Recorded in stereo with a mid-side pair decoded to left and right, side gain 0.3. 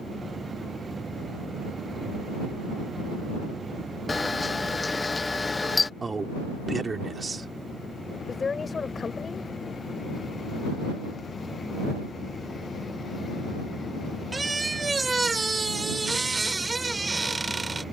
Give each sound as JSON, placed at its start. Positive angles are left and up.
{"t": 4.1, "sound": "a camera shutter", "azimuth_deg": 30}
{"t": 6.0, "sound": "a man speaking", "azimuth_deg": -45}
{"t": 8.3, "sound": "a woman speaking", "azimuth_deg": 50}
{"t": 14.3, "sound": "a squeak", "azimuth_deg": -35}